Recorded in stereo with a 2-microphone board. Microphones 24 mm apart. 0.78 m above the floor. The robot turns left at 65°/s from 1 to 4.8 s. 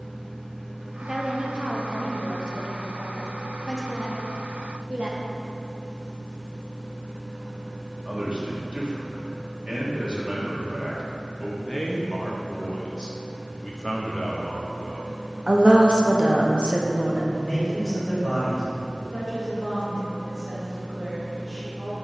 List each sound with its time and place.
1.0 s a woman speaking: 30° right, 0.9 m; by 3.3 s straight behind, 0.9 m
3.7 s a woman speaking: 5° right (ahead or behind), 0.9 m; by 5.2 s 55° right (ahead or behind), 0.9 m
8.1 s a man speaking: 40° right (ahead or behind), 1.4 m
11.6 s a man speaking: 30° left (ahead or behind), 0.6 m
15.5 s a woman speaking: 45° right (ahead or behind), 0.7 m
17.3 s a man speaking: 30° left (ahead or behind), 2.0 m
19.0 s a woman speaking: 20° right (ahead or behind), 1.3 m